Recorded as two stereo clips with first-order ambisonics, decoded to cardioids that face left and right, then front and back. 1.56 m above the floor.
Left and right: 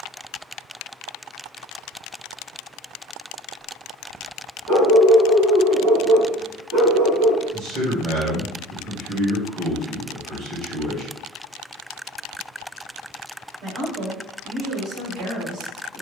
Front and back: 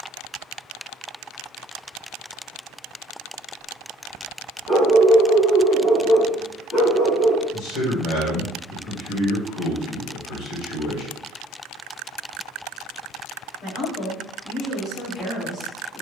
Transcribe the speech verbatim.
Consider, madam, the peculiar cruelty of her situation. My uncle, usually so garrulous,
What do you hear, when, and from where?
4.7 s a dog barking: 70° right, 2.0 m; by 7.4 s 45° right, 4 m
7.5 s a man speaking: 35° right, 1.7 m
13.6 s a woman speaking: 60° right, 2 m